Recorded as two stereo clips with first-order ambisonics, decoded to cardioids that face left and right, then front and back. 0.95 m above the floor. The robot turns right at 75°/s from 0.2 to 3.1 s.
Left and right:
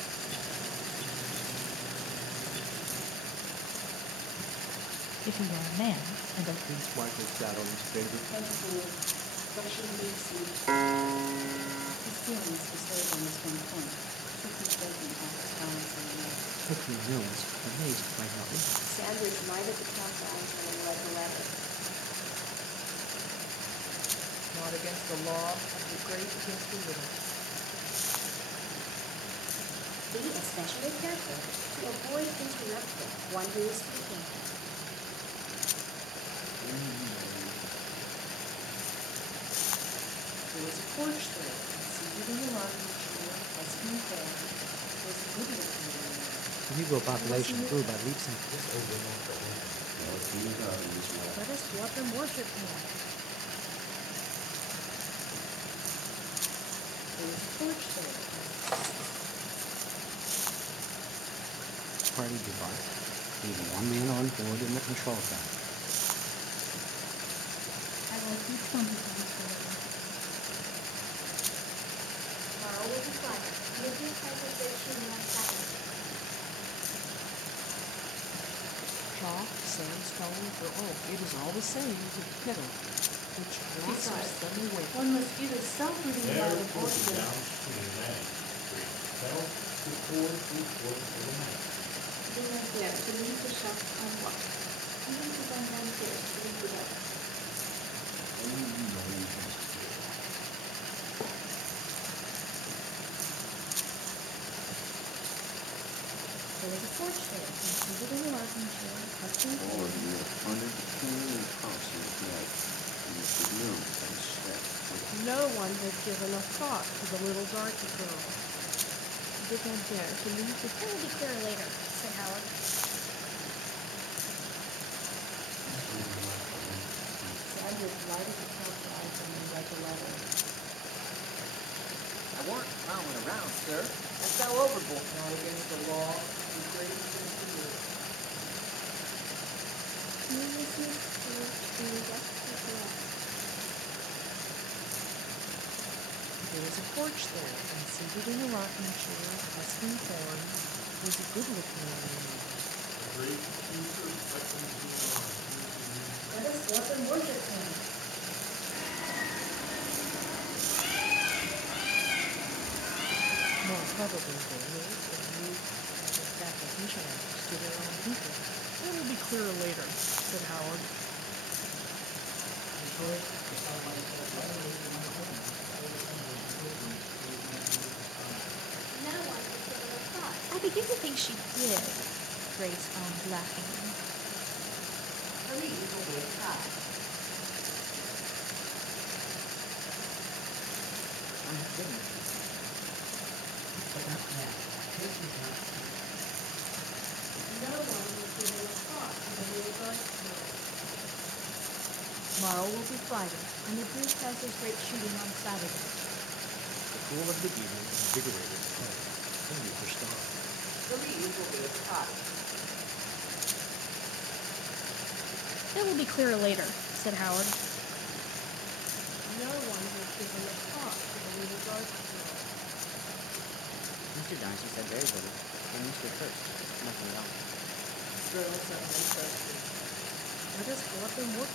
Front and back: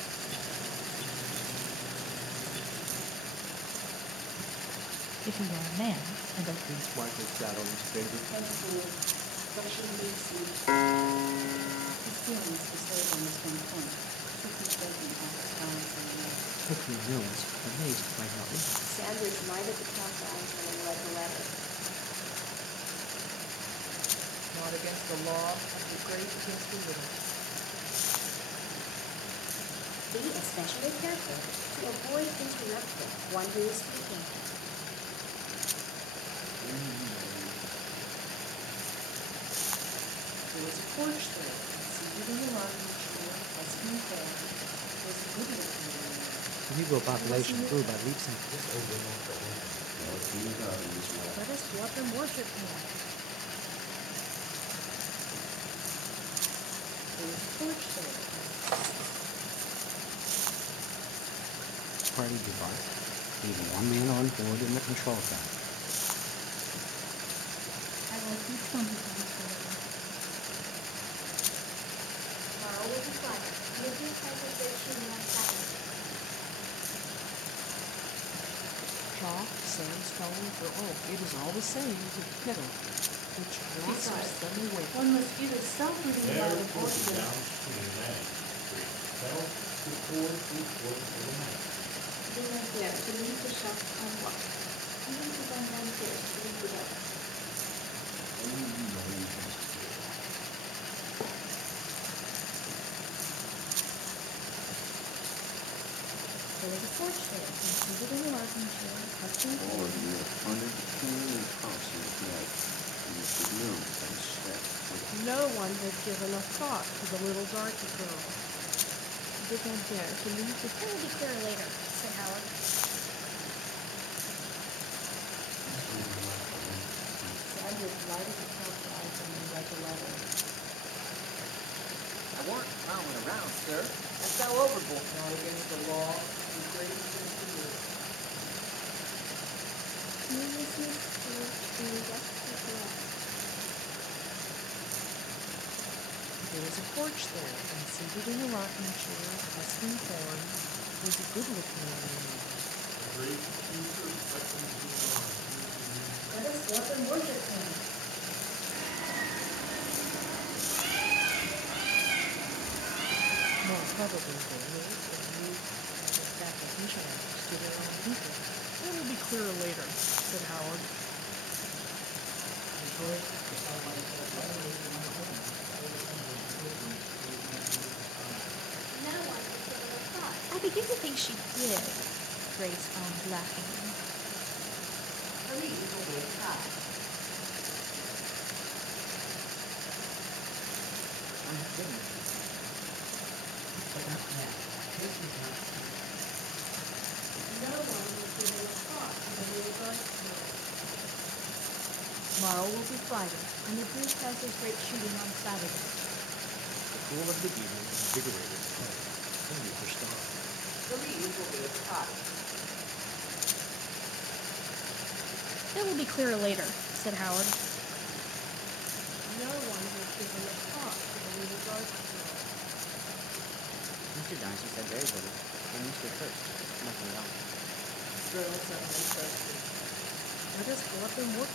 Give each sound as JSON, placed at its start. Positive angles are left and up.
{"t": 5.2, "sound": "a woman speaking", "azimuth_deg": 100, "distance_m": 1.1}
{"t": 6.7, "sound": "a man speaking", "azimuth_deg": -120, "distance_m": 0.8}
{"t": 8.3, "sound": "a woman speaking", "azimuth_deg": 145, "distance_m": 2.5}
{"t": 10.7, "sound": "a piano", "azimuth_deg": -30, "distance_m": 1.4}
{"t": 12.1, "sound": "a woman speaking", "azimuth_deg": 145, "distance_m": 2.0}
{"t": 16.7, "sound": "a man speaking", "azimuth_deg": -55, "distance_m": 0.7}
{"t": 18.9, "sound": "a woman speaking", "azimuth_deg": 65, "distance_m": 2.5}
{"t": 24.5, "sound": "a woman speaking", "azimuth_deg": 160, "distance_m": 0.9}
{"t": 30.1, "sound": "a woman speaking", "azimuth_deg": -35, "distance_m": 2.5}
{"t": 36.4, "sound": "a man speaking", "azimuth_deg": 155, "distance_m": 9.5}
{"t": 40.5, "sound": "a woman speaking", "azimuth_deg": 180, "distance_m": 2.5}
{"t": 46.7, "sound": "a man speaking", "azimuth_deg": -160, "distance_m": 0.5}
{"t": 48.5, "sound": "a man speaking", "azimuth_deg": 75, "distance_m": 2.5}
{"t": 50.0, "sound": "a man speaking", "azimuth_deg": -110, "distance_m": 2.5}
{"t": 51.4, "sound": "a woman speaking", "azimuth_deg": -155, "distance_m": 0.8}
{"t": 57.2, "sound": "a woman speaking", "azimuth_deg": 100, "distance_m": 1.3}
{"t": 58.6, "sound": "a drawer", "azimuth_deg": -170, "distance_m": 0.6}
{"t": 62.1, "sound": "a man speaking", "azimuth_deg": -15, "distance_m": 0.7}
{"t": 68.1, "sound": "a woman speaking", "azimuth_deg": 110, "distance_m": 1.8}
{"t": 72.6, "sound": "a woman speaking", "azimuth_deg": -145, "distance_m": 3.5}
{"t": 79.2, "sound": "a woman speaking", "azimuth_deg": 50, "distance_m": 1.0}
{"t": 83.9, "sound": "a woman speaking", "azimuth_deg": -170, "distance_m": 3.0}
{"t": 86.2, "sound": "a man speaking", "azimuth_deg": 135, "distance_m": 4.5}
{"t": 92.3, "sound": "a woman speaking", "azimuth_deg": -70, "distance_m": 3.5}
{"t": 98.2, "sound": "a man speaking", "azimuth_deg": -120, "distance_m": 1.7}
{"t": 101.2, "sound": "a thud", "azimuth_deg": 40, "distance_m": 2.0}
{"t": 106.6, "sound": "a woman speaking", "azimuth_deg": -45, "distance_m": 1.5}
{"t": 109.6, "sound": "a man speaking", "azimuth_deg": 55, "distance_m": 1.9}
{"t": 115.1, "sound": "a woman speaking", "azimuth_deg": 55, "distance_m": 0.7}
{"t": 119.4, "sound": "a woman speaking", "azimuth_deg": 60, "distance_m": 0.7}
{"t": 120.8, "sound": "a woman speaking", "azimuth_deg": 155, "distance_m": 0.9}
{"t": 125.6, "sound": "a man speaking", "azimuth_deg": -55, "distance_m": 5.0}
{"t": 127.4, "sound": "a woman speaking", "azimuth_deg": -90, "distance_m": 1.7}
{"t": 132.4, "sound": "a man speaking", "azimuth_deg": -150, "distance_m": 1.5}
{"t": 135.1, "sound": "a woman speaking", "azimuth_deg": -75, "distance_m": 4.0}
{"t": 140.2, "sound": "a woman speaking", "azimuth_deg": -55, "distance_m": 0.7}
{"t": 146.5, "sound": "a woman speaking", "azimuth_deg": -60, "distance_m": 0.5}
{"t": 153.0, "sound": "a man speaking", "azimuth_deg": 115, "distance_m": 8.0}
{"t": 156.3, "sound": "a woman speaking", "azimuth_deg": -110, "distance_m": 4.5}
{"t": 158.7, "sound": "a bird", "azimuth_deg": 160, "distance_m": 2.5}
{"t": 163.6, "sound": "a woman speaking", "azimuth_deg": -175, "distance_m": 0.7}
{"t": 168.8, "sound": "a woman speaking", "azimuth_deg": -100, "distance_m": 0.6}
{"t": 172.8, "sound": "a man speaking", "azimuth_deg": 105, "distance_m": 6.0}
{"t": 178.9, "sound": "a woman speaking", "azimuth_deg": -155, "distance_m": 3.0}
{"t": 180.5, "sound": "a woman speaking", "azimuth_deg": -105, "distance_m": 0.5}
{"t": 185.5, "sound": "a woman speaking", "azimuth_deg": -135, "distance_m": 7.0}
{"t": 191.5, "sound": "a man speaking", "azimuth_deg": 145, "distance_m": 0.9}
{"t": 193.9, "sound": "a man speaking", "azimuth_deg": -145, "distance_m": 4.5}
{"t": 197.5, "sound": "a woman speaking", "azimuth_deg": 160, "distance_m": 8.0}
{"t": 202.4, "sound": "a woman speaking", "azimuth_deg": -155, "distance_m": 0.9}
{"t": 206.9, "sound": "a man speaking", "azimuth_deg": -135, "distance_m": 0.7}
{"t": 210.9, "sound": "a woman speaking", "azimuth_deg": -105, "distance_m": 3.0}
{"t": 215.8, "sound": "a woman speaking", "azimuth_deg": 95, "distance_m": 0.5}
{"t": 219.2, "sound": "a woman speaking", "azimuth_deg": 115, "distance_m": 0.9}
{"t": 224.1, "sound": "a man speaking", "azimuth_deg": 100, "distance_m": 0.6}
{"t": 228.2, "sound": "a woman speaking", "azimuth_deg": 75, "distance_m": 2.5}
{"t": 230.5, "sound": "a woman speaking", "azimuth_deg": -5, "distance_m": 1.2}